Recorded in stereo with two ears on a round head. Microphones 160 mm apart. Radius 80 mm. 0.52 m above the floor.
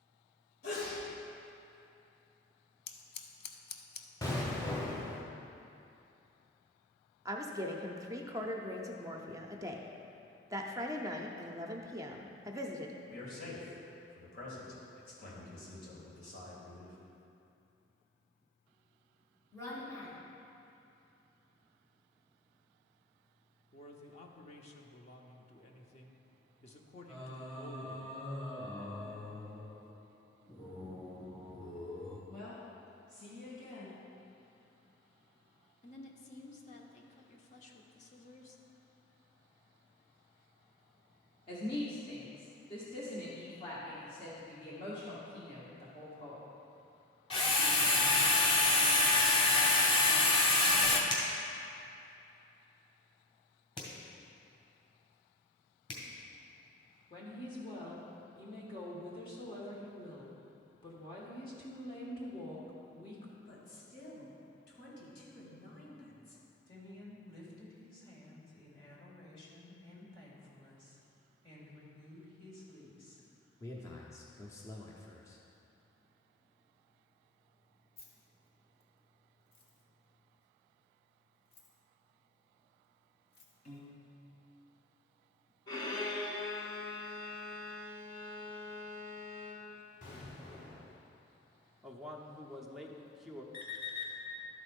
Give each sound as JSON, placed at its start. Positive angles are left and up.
{"t": 0.6, "sound": "a sneeze", "side_deg": 65, "distance_m": 2.5}
{"t": 2.9, "sound": "scissors", "side_deg": 60, "distance_m": 0.7}
{"t": 4.2, "sound": "an explosion", "side_deg": 25, "distance_m": 1.7}
{"t": 7.2, "sound": "a woman speaking", "side_deg": -20, "distance_m": 0.6}
{"t": 13.1, "sound": "a man speaking", "side_deg": 60, "distance_m": 3.0}
{"t": 19.5, "sound": "a woman speaking", "side_deg": 20, "distance_m": 2.5}
{"t": 23.7, "sound": "a man speaking", "side_deg": 40, "distance_m": 0.9}
{"t": 27.1, "sound": "singing", "side_deg": 25, "distance_m": 2.5}
{"t": 32.3, "sound": "a woman speaking", "side_deg": 55, "distance_m": 2.0}
{"t": 35.8, "sound": "a woman speaking", "side_deg": 45, "distance_m": 1.0}
{"t": 41.5, "sound": "a woman speaking", "side_deg": 30, "distance_m": 1.4}
{"t": 47.3, "sound": "a drill", "side_deg": 30, "distance_m": 1.0}
{"t": 51.1, "sound": "a finger snap", "side_deg": 30, "distance_m": 2.5}
{"t": 57.1, "sound": "a woman speaking", "side_deg": 30, "distance_m": 1.4}
{"t": 63.5, "sound": "a woman speaking", "side_deg": 70, "distance_m": 3.0}
{"t": 66.7, "sound": "a woman speaking", "side_deg": 30, "distance_m": 2.0}
{"t": 73.6, "sound": "a man speaking", "side_deg": 20, "distance_m": 0.8}
{"t": 78.0, "sound": "keys jangling", "side_deg": 60, "distance_m": 1.4}
{"t": 83.7, "sound": "a piano", "side_deg": 45, "distance_m": 1.8}
{"t": 85.7, "sound": "a violin", "side_deg": 25, "distance_m": 1.2}
{"t": 90.0, "sound": "an explosion", "side_deg": 50, "distance_m": 3.5}
{"t": 91.8, "sound": "a man speaking", "side_deg": 0, "distance_m": 0.7}
{"t": 93.5, "sound": "an alarm clock", "side_deg": 55, "distance_m": 1.4}